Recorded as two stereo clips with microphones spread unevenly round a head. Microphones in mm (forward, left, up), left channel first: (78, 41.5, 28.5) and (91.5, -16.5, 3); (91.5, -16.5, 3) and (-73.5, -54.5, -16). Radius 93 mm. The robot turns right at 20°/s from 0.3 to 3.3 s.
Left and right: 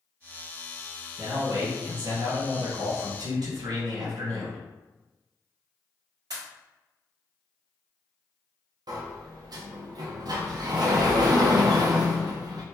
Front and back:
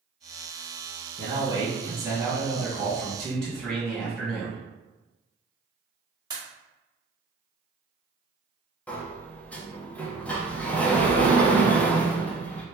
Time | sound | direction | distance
1.2 | a man speaking | 110° right | 1.6 m
6.3 | a pop | 105° right | 1.5 m
8.9 | a sliding door | 65° right | 0.5 m